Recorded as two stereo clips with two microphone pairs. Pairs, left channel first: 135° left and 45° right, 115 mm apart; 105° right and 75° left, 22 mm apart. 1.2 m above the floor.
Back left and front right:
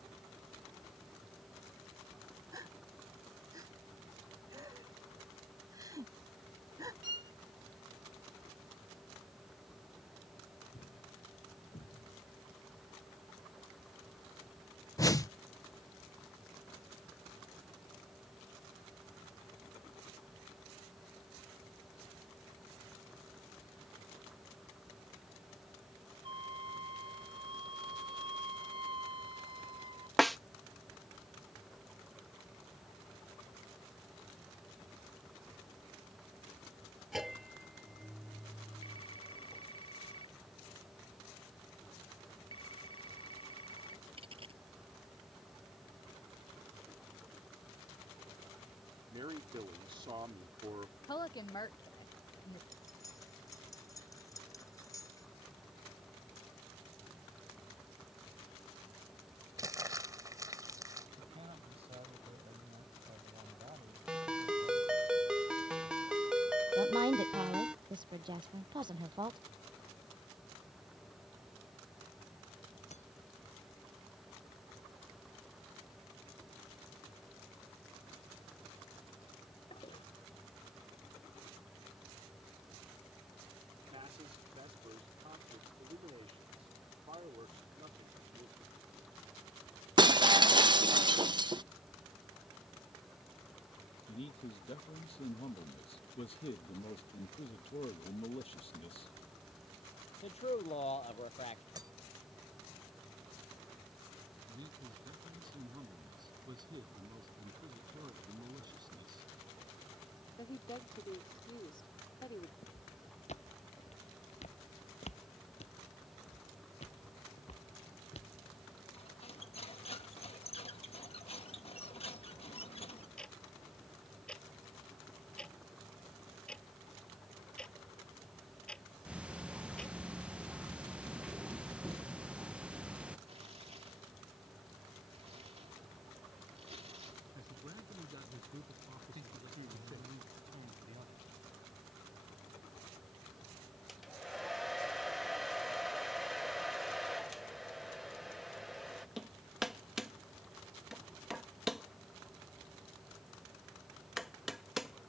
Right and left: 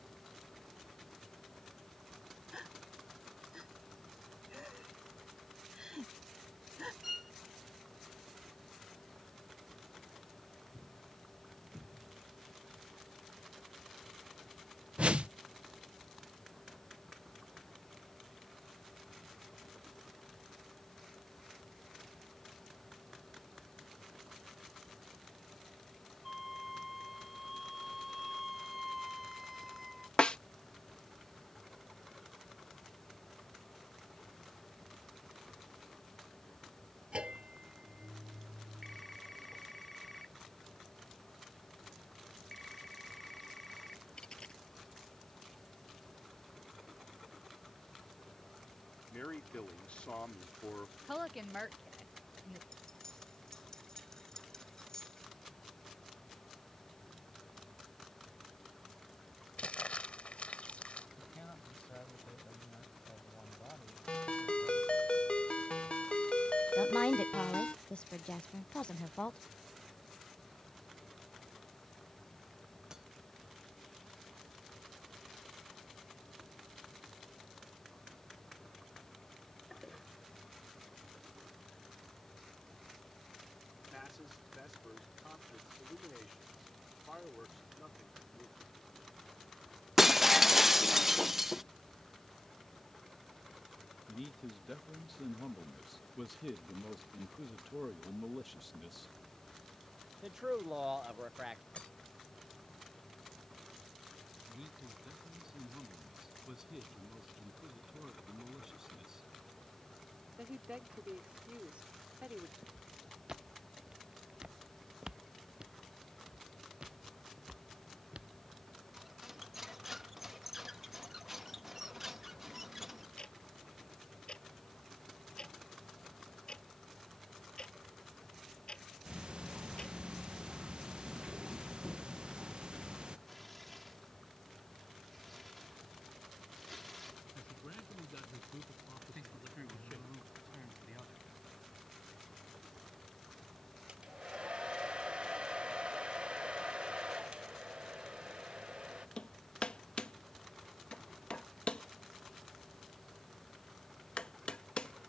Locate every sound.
2.5 s a gasp: 15° left
7.0 s a violin: straight ahead
10.7 s a thud: 130° left
15.0 s a whoosh: 80° left
26.2 s a flute: 5° right
30.2 s a snare drum: 135° right
37.1 s a bell: 45° left
38.8 s a phone ringing: 175° left
44.2 s a dropped coin: 70° right
49.1 s a man speaking: 85° right
51.1 s a woman speaking: 170° left
52.7 s cutlery clinking: 165° right
59.6 s crumpling: 105° right
61.2 s a man speaking: 70° right
64.1 s a ringtone: 125° right
66.8 s a woman speaking: 80° right
72.9 s breaking glass: 135° left
79.7 s a toilet flushing: 175° left
83.9 s a man speaking: 10° right
90.0 s breaking glass: 5° right
94.1 s a man speaking: 170° left
100.2 s a man speaking: 145° left
101.8 s breaking glass: 95° right
104.5 s a man speaking: 10° left
110.4 s a woman speaking: 90° left
112.6 s footsteps: 130° left; by 118.8 s 115° left
118.9 s cutlery clinking: 150° left
123.2 s ticking: 140° right
129.1 s ticking: 35° left
133.3 s tearing paper: 20° right
137.3 s a man speaking: 100° right
139.1 s a man speaking: 20° right
143.9 s a hair dryer: 45° left
149.2 s hammering: 130° right